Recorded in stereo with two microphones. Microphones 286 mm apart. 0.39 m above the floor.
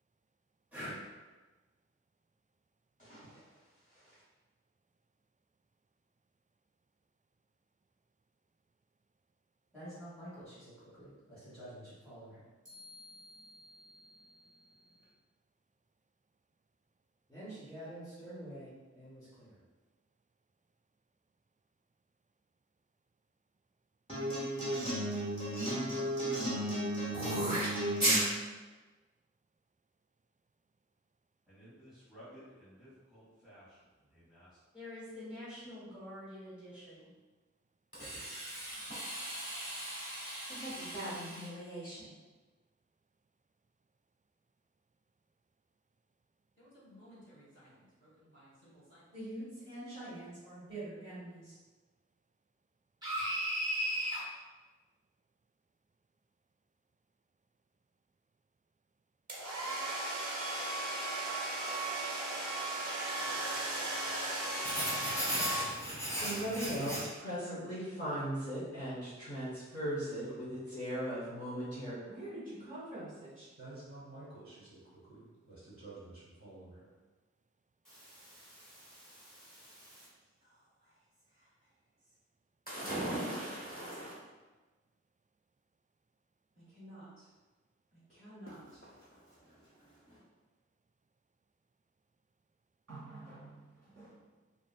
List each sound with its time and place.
0.7 s breathing: 5° right (ahead or behind), 1.3 m
3.0 s a splash: 30° left (ahead or behind), 1.5 m
9.7 s a man speaking: 5° left (ahead or behind), 1.7 m
12.7 s a chime: 30° right (ahead or behind), 0.8 m
17.3 s a man speaking: 10° left (ahead or behind), 1.0 m
24.1 s a guitar: 20° left (ahead or behind), 1.0 m
27.1 s throat clearing: 35° right (ahead or behind), 1.1 m
31.5 s a man speaking: centre (ahead or behind), 1.9 m
34.7 s a woman speaking: 5° right (ahead or behind), 1.1 m
37.9 s a hiss: 40° left (ahead or behind), 1.0 m
40.5 s a woman speaking: 30° right (ahead or behind), 1.3 m
46.6 s a man speaking: 45° left (ahead or behind), 1.3 m
49.1 s a woman speaking: 20° right (ahead or behind), 1.1 m
53.0 s a scream: 15° right (ahead or behind), 0.9 m
59.3 s a hair dryer: 75° right (ahead or behind), 0.6 m
64.7 s writing: 10° left (ahead or behind), 0.8 m
66.1 s a woman speaking: 40° left (ahead or behind), 1.4 m
72.0 s a woman speaking: 30° right (ahead or behind), 1.4 m
73.6 s a man speaking: 50° right (ahead or behind), 1.4 m
77.8 s a hiss: 5° left (ahead or behind), 1.4 m
80.2 s whispering: 45° left (ahead or behind), 1.7 m
82.7 s a splash: 30° left (ahead or behind), 0.8 m
86.5 s a woman speaking: 25° left (ahead or behind), 1.0 m
88.5 s running footsteps: 55° left (ahead or behind), 0.7 m; by 90.2 s 15° left (ahead or behind), 1.9 m
92.9 s a running tap: 60° right (ahead or behind), 1.0 m